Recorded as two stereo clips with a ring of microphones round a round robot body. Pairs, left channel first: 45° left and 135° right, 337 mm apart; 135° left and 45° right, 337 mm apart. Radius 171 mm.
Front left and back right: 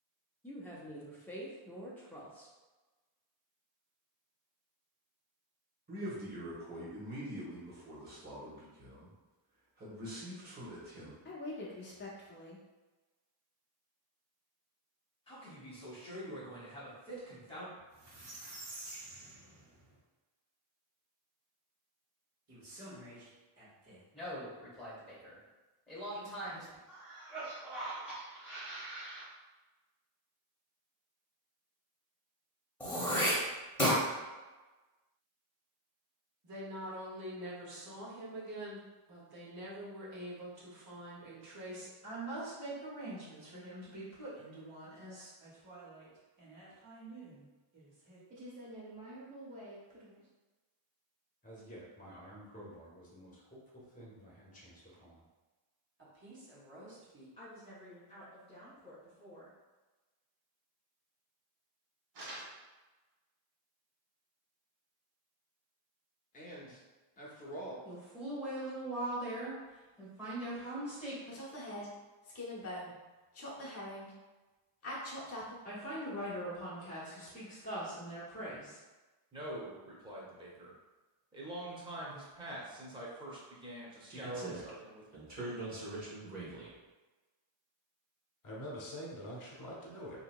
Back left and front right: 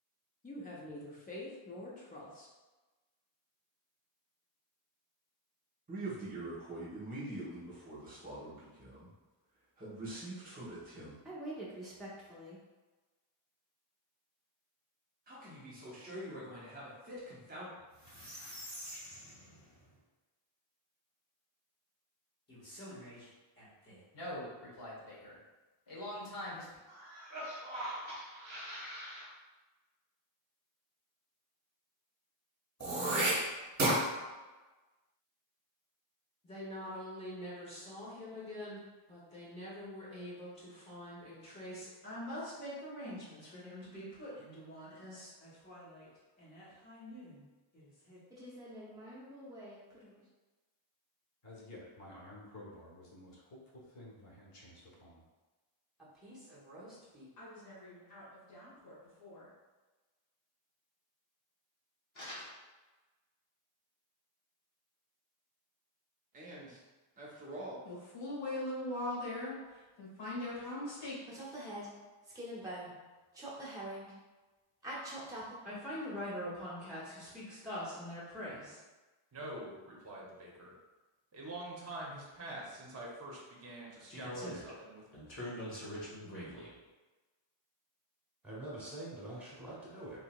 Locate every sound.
0.4 s a woman speaking: 120° left, 0.7 m
5.9 s a man speaking: 95° right, 1.4 m
11.2 s a woman speaking: 45° left, 0.7 m
15.3 s a man speaking: 10° right, 1.2 m
17.8 s a squeak: 155° right, 1.9 m
22.5 s a man speaking: 170° right, 1.9 m
24.1 s a man speaking: 135° left, 1.8 m
26.9 s a cough: 55° right, 1.3 m
32.8 s throat clearing: 35° right, 1.1 m
36.4 s a woman speaking: 155° right, 1.3 m
42.0 s a woman speaking: 170° right, 1.9 m
45.4 s a woman speaking: 165° right, 1.8 m
48.3 s a woman speaking: 110° right, 0.7 m
51.4 s a man speaking: 110° left, 1.2 m
56.0 s a woman speaking: 135° right, 1.4 m
57.4 s a woman speaking: 120° left, 1.8 m
62.1 s crumpling: 165° right, 1.6 m
66.3 s a man speaking: straight ahead, 0.8 m
67.8 s a woman speaking: 140° left, 1.9 m
71.3 s a woman speaking: 30° left, 0.9 m
75.7 s a woman speaking: 40° left, 1.2 m
79.3 s a man speaking: 65° right, 0.9 m
84.1 s a man speaking: 170° left, 1.5 m
88.4 s a man speaking: 40° left, 1.1 m